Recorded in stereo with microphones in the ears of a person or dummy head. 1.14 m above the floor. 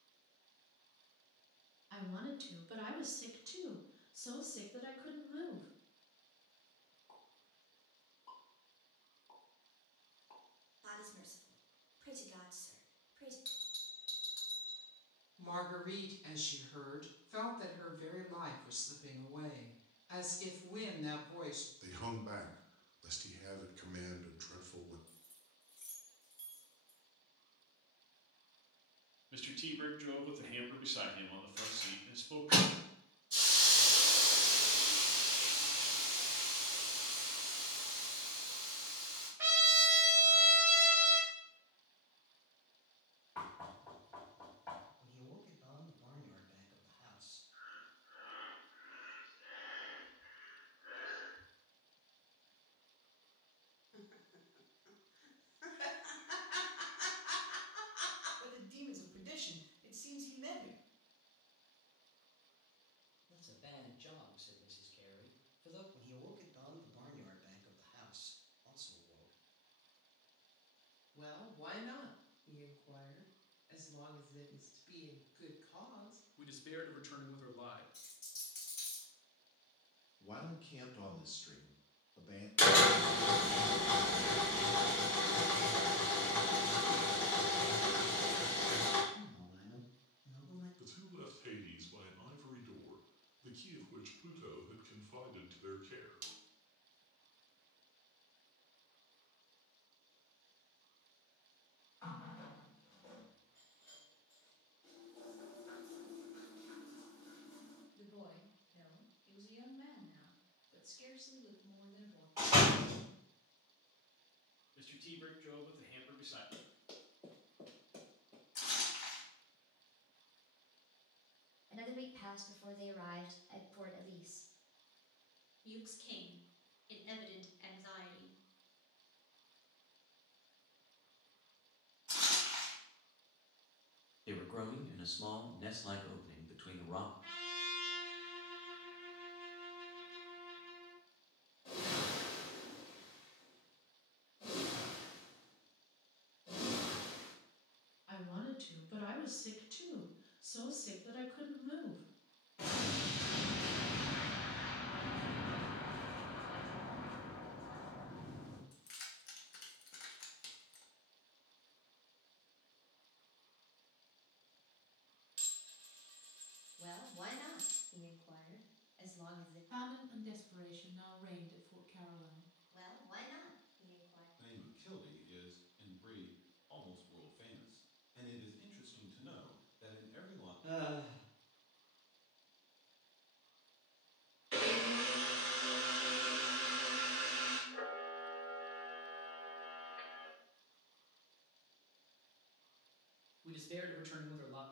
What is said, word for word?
I wanted to, but I was sick too, so sick that I couldn't move. God is merciful. Pray to God, sir. Pray to... Marguerite, as she heard, felt that her very life was slipping away, as if when that voice... They hung back, lest he have at command a dreadful whip. Mister T-Bird drove with the hamper beside him on the front seat and spoke to him. When he awoke it on the barnyard back of the house. But the demons of perdition, it seems he met her. That's a bad job, said Missus Carey. For look, when he awoke at dawn, the barnyard back of the house also awoke. Well, why not? He inquired, as long as it was to be in good cause. We despaired of returning with her alive. While encamped on this stream, a band... The two left Hades by an ivory door, the key of which Pluto had confided to their care. The boy, no, he was a young man now, but scarcely looked more than a boy. Mister T-Bird drove with the hamper beside him. Another week passed before they arrived at Port Elise. Mewks came, in evident anxiety. They were growing in a small, nest-like opening between the rock. I wanted to, but I was sick too. So sick that I couldn't move. Well, why not? He inquired, as long as it... Famine and desperation now reigned at Fort Caroline. Well, why not? He inquired. The name of Kilby is, in breed, almost world famous, and it is interesting to know that in every lot... Uh. We despaired of returning with her lot.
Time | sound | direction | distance
1.9 | a woman speaking | 60° right (ahead or behind) | 1.0 m
7.1 | a pop | 45° left (ahead or behind) | 1.4 m
10.8 | a woman speaking | 50° right (ahead or behind) | 0.7 m
13.4 | a bell | 45° left (ahead or behind) | 0.8 m
15.4 | a woman speaking | 35° left (ahead or behind) | 1.3 m
21.8 | a man speaking | 55° right (ahead or behind) | 0.6 m
25.1 | keys jangling | 20° left (ahead or behind) | 0.5 m
29.3 | a man speaking | 30° right (ahead or behind) | 0.6 m
31.6 | a rattle | 25° right (ahead or behind) | 0.9 m
33.3 | a hiss | 20° right (ahead or behind) | 1.1 m
39.4 | a trumpet | 15° right (ahead or behind) | 0.5 m
43.4 | knocking | 10° left (ahead or behind) | 1.2 m
45.0 | a man speaking | 15° right (ahead or behind) | 1.2 m
47.5 | breathing | 45° left (ahead or behind) | 0.8 m
53.9 | laughter | 55° left (ahead or behind) | 0.9 m
58.4 | a man speaking | 70° right (ahead or behind) | 0.7 m
63.3 | a man speaking | 35° left (ahead or behind) | 0.6 m
65.9 | a man speaking | 50° right (ahead or behind) | 0.6 m
71.1 | a woman speaking | 55° left (ahead or behind) | 1.2 m
76.4 | a man speaking | 65° left (ahead or behind) | 0.6 m
77.9 | a dropped coin | 35° left (ahead or behind) | 1.1 m
80.2 | a man speaking | 25° left (ahead or behind) | 0.6 m
82.6 | a drill | 10° left (ahead or behind) | 0.6 m
89.1 | a man speaking | 45° left (ahead or behind) | 1.3 m
90.8 | a man speaking | 35° right (ahead or behind) | 0.8 m
96.2 | a snare drum | 35° right (ahead or behind) | 0.6 m
102.0 | a running tap | 10° left (ahead or behind) | 1.2 m
107.9 | a woman speaking | 55° left (ahead or behind) | 1.1 m
112.4 | a door slam | 20° right (ahead or behind) | 1.1 m
114.8 | a man speaking | 35° left (ahead or behind) | 1.0 m
116.5 | running footsteps | 35° left (ahead or behind) | 1.7 m
118.5 | crumpling | 50° left (ahead or behind) | 1.2 m
121.7 | a woman speaking | 5° right (ahead or behind) | 0.8 m
125.6 | a woman speaking | 70° left (ahead or behind) | 0.8 m
132.1 | crumpling | 20° right (ahead or behind) | 1.3 m
134.3 | a man speaking | 25° left (ahead or behind) | 0.6 m
137.2 | a trumpet | 5° right (ahead or behind) | 1.1 m
141.7 | a whoosh | 30° left (ahead or behind) | 0.5 m
148.1 | a woman speaking | 50° left (ahead or behind) | 1.4 m
152.6 | an explosion | 55° left (ahead or behind) | 0.9 m
158.7 | keys jangling | 50° left (ahead or behind) | 0.5 m
165.4 | dishes clattering | 60° right (ahead or behind) | 0.6 m
166.8 | a woman speaking | 5° left (ahead or behind) | 0.7 m
169.7 | a woman speaking | 45° right (ahead or behind) | 1.0 m
172.7 | a woman speaking | 35° left (ahead or behind) | 1.3 m
174.4 | a man speaking | 30° left (ahead or behind) | 1.1 m
180.6 | laughter | 40° right (ahead or behind) | 0.7 m
184.5 | a blender | 30° right (ahead or behind) | 1.1 m
187.7 | a camera shutter | 45° left (ahead or behind) | 0.9 m
193.4 | a man speaking | 30° right (ahead or behind) | 0.7 m